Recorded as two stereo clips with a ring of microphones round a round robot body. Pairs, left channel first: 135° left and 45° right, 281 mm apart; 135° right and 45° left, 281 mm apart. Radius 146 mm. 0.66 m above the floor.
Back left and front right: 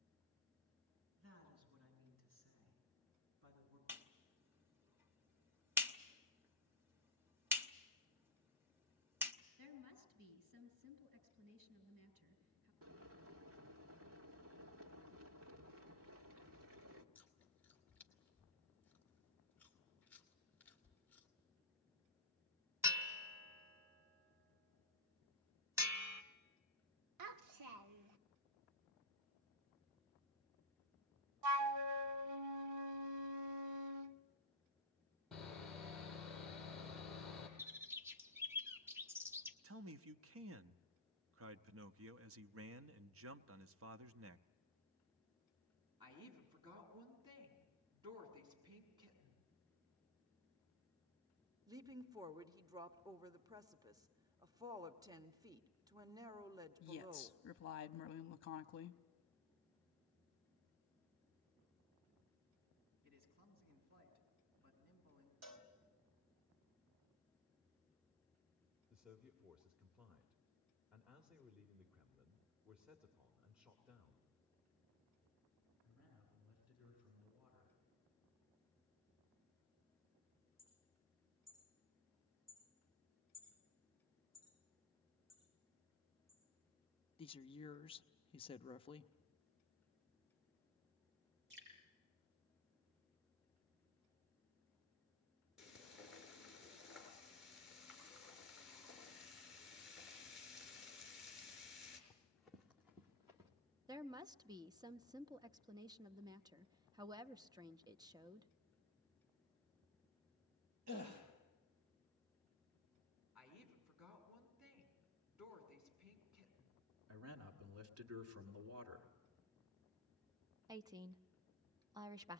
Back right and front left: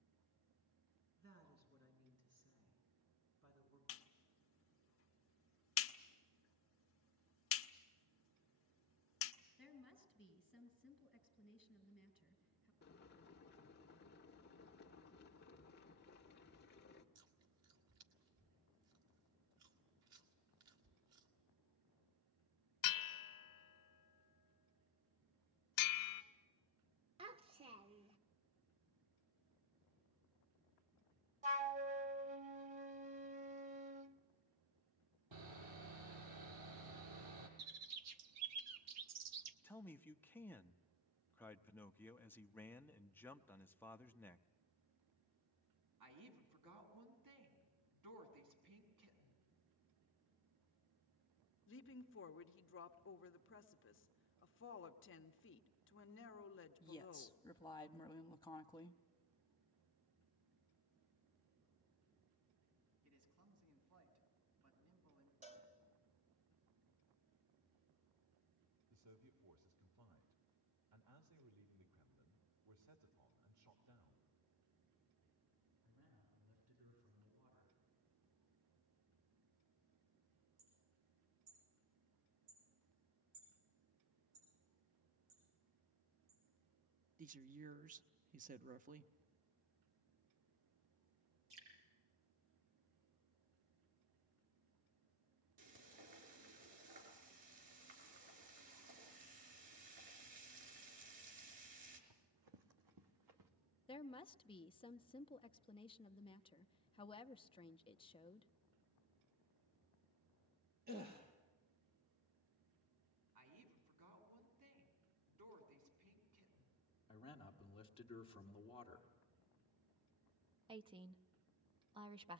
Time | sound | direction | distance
1.2 | a woman speaking | 10° right | 9.5 m
3.9 | a clap | 125° right | 1.0 m
9.6 | a woman speaking | 40° right | 5 m
12.8 | boiling | 80° right | 1.3 m
17.1 | chewing | 50° left | 2 m
22.8 | a bell | 125° right | 1.6 m
27.2 | a child speaking | 25° right | 0.8 m
31.4 | a flute | 20° right | 0.6 m
35.3 | sawing | 45° left | 4.5 m
37.6 | a bird | 35° left | 1.1 m
39.6 | a man speaking | 55° right | 0.8 m
46.0 | a woman speaking | 30° left | 7 m
51.7 | a woman speaking | 115° right | 1.1 m
56.8 | a woman speaking | 150° left | 0.8 m
63.0 | a man speaking | 10° left | 5 m
65.4 | a cowbell | 20° right | 4 m
68.9 | a man speaking | 40° left | 2 m
75.8 | a man speaking | 40° left | 7.5 m
80.6 | hammering | 35° left | 8.5 m
87.2 | a woman speaking | 80° left | 0.7 m
91.5 | dripping | 5° left | 6.5 m
95.6 | frying | 45° left | 5.5 m
102.1 | running footsteps | 50° left | 1.7 m
103.9 | a woman speaking | 95° right | 0.6 m
110.9 | a gasp | 10° right | 5 m
113.3 | a woman speaking | 40° left | 5.5 m
117.1 | a man speaking | 65° right | 2.0 m
120.7 | a woman speaking | 5° left | 0.6 m